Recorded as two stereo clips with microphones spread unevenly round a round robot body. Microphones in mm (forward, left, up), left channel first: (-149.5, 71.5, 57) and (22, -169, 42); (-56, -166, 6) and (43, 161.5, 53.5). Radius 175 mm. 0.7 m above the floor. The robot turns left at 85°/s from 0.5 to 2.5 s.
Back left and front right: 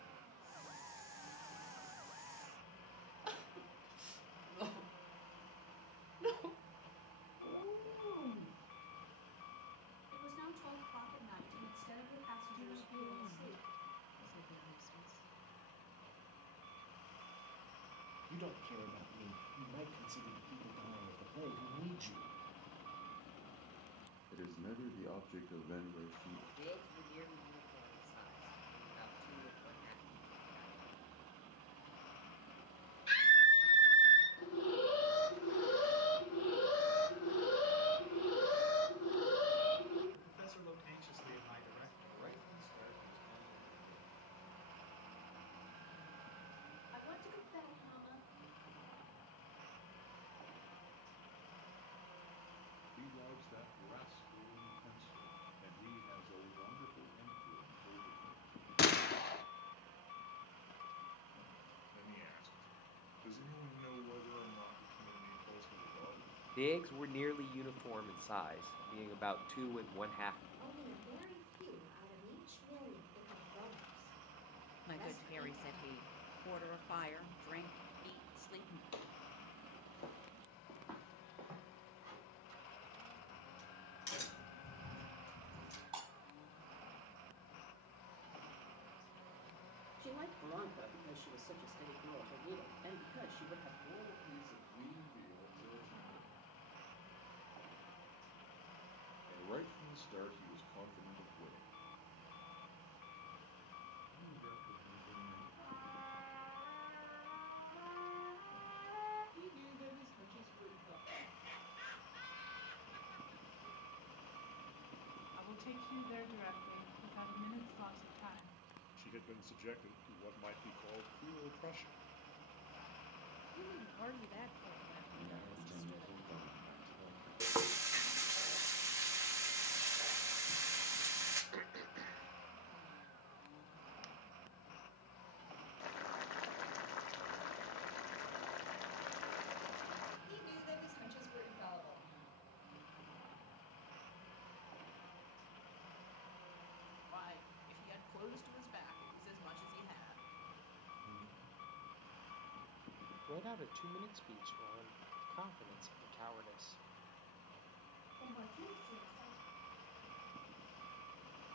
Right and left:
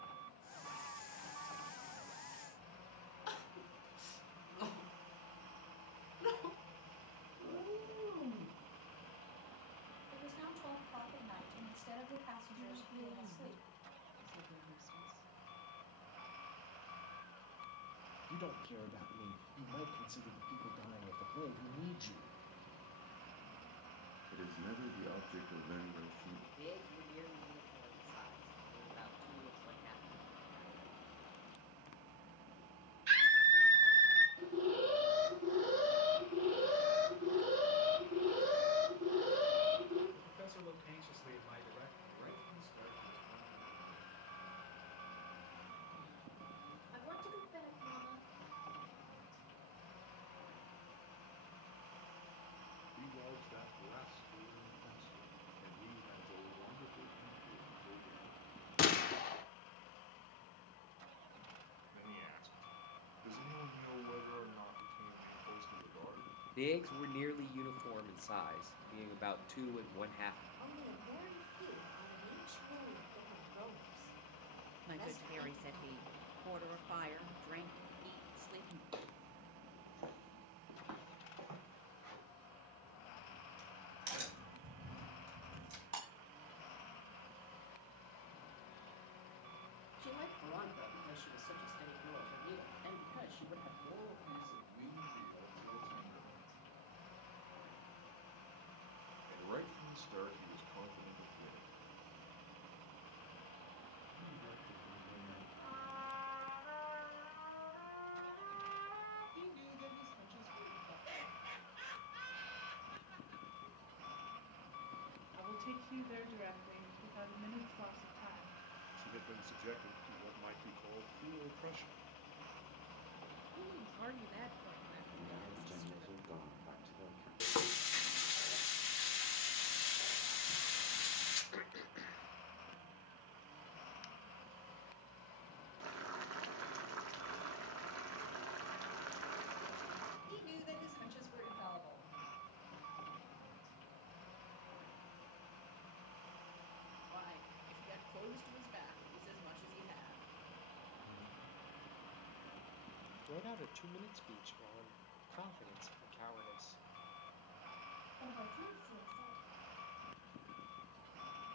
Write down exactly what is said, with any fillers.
No. No. It was now twelve o'clock at night, and instead of the passengers being asleep. It's like an hostess. You don't care about me. You might consider the people dying of the plague who need you. It is never the object of veneration. Big, near unicorn size, being about two to two and a half feet in diameter. The professor looked anxiously in my direction, right when he started to turn around. I want to go to bed, Mama. He loves that rascal intensely, and he has a wonderful influence over her. Then he asked, does anyone know whether or not Lieutenant Naples has a daughter? Biggs were nearly uniform in size, being about two and one half. Only a very few out of each million could have grown-ups. My good Terry, said he, order a fire, drink, eat, sleep, and... She liked Veronica because she was such a steady girl at her needle, and because she would have... Roll a piece of lean veal till tender. And right from the start, he was confident of winning. You recognize He knew that his hunches were infallible. I will take you there directly, without a minute's loss of time. She had been subjected to what might be called cruel oppression. You needn't argue that point, laughed the now the generals are gone back to their camp. He knew that his hunches were infallible. Why, if he had clothes to his back, it was as much as he had. Mm-hmm. Wrote out a two-minute speech on confidence and cowardice. And Hortensia said,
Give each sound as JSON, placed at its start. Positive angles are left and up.
{"t": 3.3, "sound": "crying", "azimuth_deg": -140, "distance_m": 1.8}
{"t": 7.4, "sound": "a cat meowing", "azimuth_deg": 130, "distance_m": 1.7}
{"t": 10.1, "sound": "a woman speaking", "azimuth_deg": 65, "distance_m": 3.5}
{"t": 12.5, "sound": "a woman speaking", "azimuth_deg": 120, "distance_m": 0.6}
{"t": 18.3, "sound": "a man speaking", "azimuth_deg": -70, "distance_m": 1.1}
{"t": 24.3, "sound": "a man speaking", "azimuth_deg": 55, "distance_m": 0.8}
{"t": 26.6, "sound": "a man speaking", "azimuth_deg": 175, "distance_m": 1.4}
{"t": 33.1, "sound": "a scream", "azimuth_deg": 50, "distance_m": 3.0}
{"t": 34.4, "sound": "an alarm", "azimuth_deg": 145, "distance_m": 1.7}
{"t": 40.1, "sound": "a man speaking", "azimuth_deg": 160, "distance_m": 3.0}
{"t": 42.0, "sound": "a man speaking", "azimuth_deg": 120, "distance_m": 2.5}
{"t": 46.9, "sound": "a woman speaking", "azimuth_deg": 155, "distance_m": 2.5}
{"t": 53.0, "sound": "a man speaking", "azimuth_deg": 180, "distance_m": 1.5}
{"t": 58.8, "sound": "a gunshot", "azimuth_deg": -175, "distance_m": 0.7}
{"t": 61.9, "sound": "a man speaking", "azimuth_deg": 75, "distance_m": 1.1}
{"t": 66.6, "sound": "a man speaking", "azimuth_deg": -145, "distance_m": 0.7}
{"t": 70.6, "sound": "a woman speaking", "azimuth_deg": 30, "distance_m": 3.0}
{"t": 74.9, "sound": "a woman speaking", "azimuth_deg": 125, "distance_m": 0.5}
{"t": 78.9, "sound": "footsteps", "azimuth_deg": 145, "distance_m": 1.4}
{"t": 82.8, "sound": "a crack", "azimuth_deg": 70, "distance_m": 4.5}
{"t": 85.9, "sound": "breaking glass", "azimuth_deg": 20, "distance_m": 1.6}
{"t": 90.0, "sound": "a woman speaking", "azimuth_deg": -130, "distance_m": 1.4}
{"t": 93.8, "sound": "a man speaking", "azimuth_deg": 45, "distance_m": 1.5}
{"t": 99.3, "sound": "a man speaking", "azimuth_deg": 60, "distance_m": 1.1}
{"t": 104.1, "sound": "a man speaking", "azimuth_deg": 70, "distance_m": 4.0}
{"t": 105.6, "sound": "a trumpet", "azimuth_deg": 55, "distance_m": 3.0}
{"t": 109.3, "sound": "a woman speaking", "azimuth_deg": 20, "distance_m": 3.0}
{"t": 111.0, "sound": "laughter", "azimuth_deg": 60, "distance_m": 3.0}
{"t": 115.4, "sound": "a woman speaking", "azimuth_deg": 145, "distance_m": 1.2}
{"t": 119.0, "sound": "a man speaking", "azimuth_deg": 100, "distance_m": 0.7}
{"t": 123.5, "sound": "a woman speaking", "azimuth_deg": 105, "distance_m": 0.5}
{"t": 125.1, "sound": "a man speaking", "azimuth_deg": -5, "distance_m": 1.4}
{"t": 127.4, "sound": "frying", "azimuth_deg": -130, "distance_m": 1.4}
{"t": 131.5, "sound": "throat clearing", "azimuth_deg": -75, "distance_m": 0.5}
{"t": 135.8, "sound": "boiling", "azimuth_deg": 125, "distance_m": 0.7}
{"t": 140.3, "sound": "a woman speaking", "azimuth_deg": -175, "distance_m": 2.5}
{"t": 147.1, "sound": "a man speaking", "azimuth_deg": 140, "distance_m": 1.1}
{"t": 151.0, "sound": "breathing", "azimuth_deg": -85, "distance_m": 1.0}
{"t": 153.3, "sound": "a man speaking", "azimuth_deg": -105, "distance_m": 0.5}
{"t": 158.2, "sound": "a woman speaking", "azimuth_deg": 55, "distance_m": 3.0}